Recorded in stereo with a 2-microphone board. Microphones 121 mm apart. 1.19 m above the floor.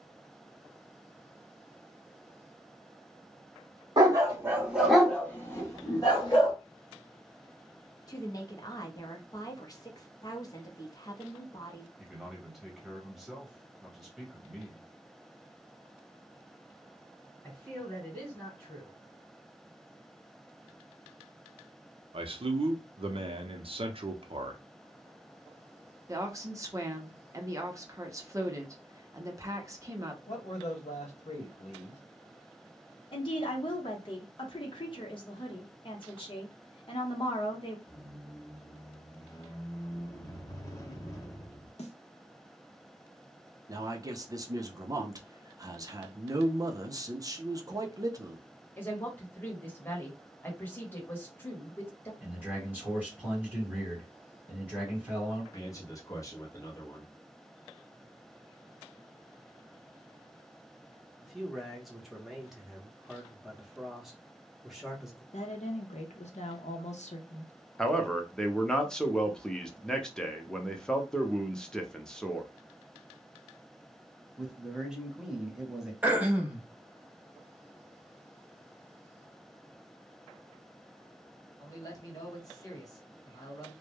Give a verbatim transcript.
To the naked eye, there are five or six thousand of these heavenly bodies. He cannot even take care of himself, not to speak of me. I feel that it is not true. I slew the man in Central Park. The oxen swam, and the ox carts floated, and the packs came up. What were those last three, please? Indeed, I will wed thee. A pretty creature is the hoodie, answered she. And on the morrow they... Now I guess this Miss Gramont has had no mother since she was quite little. As I walked through this valley, I perceived it was strewn with dust. And the dragon's horse plunged and reared, and the dragon fell on him. I answered this question with another one. The few rags which remained to him, hardened by the frost, were sharp as... That at any rate was now almost certain. However, they were not so well pleased next day when they felt their wounds stiff and sore. With the Virgin Queen, it was a... Only let me know it's serious, and I'll run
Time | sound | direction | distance
4.0 | a dog barking | 35° right (ahead or behind) | 0.9 m
8.1 | a woman speaking | 30° left (ahead or behind) | 0.7 m
12.0 | a man speaking | 5° right (ahead or behind) | 1.3 m
17.4 | a man speaking | 15° left (ahead or behind) | 0.9 m
22.1 | a man speaking | 50° right (ahead or behind) | 0.6 m
26.1 | a woman speaking | 25° right (ahead or behind) | 0.6 m
30.3 | a man speaking | 65° left (ahead or behind) | 0.8 m
33.1 | a woman speaking | 45° left (ahead or behind) | 0.9 m
37.9 | a squeak | 30° left (ahead or behind) | 0.5 m
41.8 | a snare drum | 60° left (ahead or behind) | 0.7 m
43.7 | a man speaking | 30° right (ahead or behind) | 0.5 m
48.8 | a woman speaking | 15° left (ahead or behind) | 1.1 m
52.2 | a man speaking | 15° right (ahead or behind) | 1.2 m
55.5 | a man speaking | 25° left (ahead or behind) | 0.7 m
61.2 | a man speaking | centre (ahead or behind) | 0.8 m
65.3 | a woman speaking | 70° left (ahead or behind) | 0.6 m
67.8 | a man speaking | 5° left (ahead or behind) | 0.5 m
74.4 | a man speaking | 5° right (ahead or behind) | 0.8 m
76.0 | throat clearing | 10° right (ahead or behind) | 0.8 m
81.6 | a man speaking | 30° left (ahead or behind) | 1.2 m